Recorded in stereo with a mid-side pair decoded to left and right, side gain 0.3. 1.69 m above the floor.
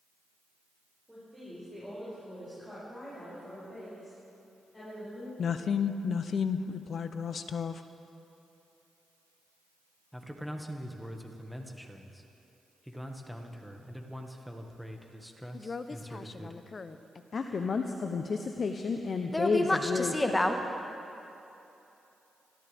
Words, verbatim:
Nothing, nothing, replied Rostov. After pronouncing these words with immense assurance, he glanced down at her and at once fell a prey to distress. He drove his passion on the curb. After months of anticipation and there will be much to see about.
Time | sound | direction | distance
1.1 | a woman speaking | 5° right | 6.5 m
5.4 | a woman speaking | 70° left | 0.7 m
10.1 | a man speaking | 5° left | 1.9 m
15.5 | a woman speaking | 50° left | 0.8 m
17.3 | a woman speaking | 60° left | 0.8 m
19.3 | a woman speaking | 25° left | 1.7 m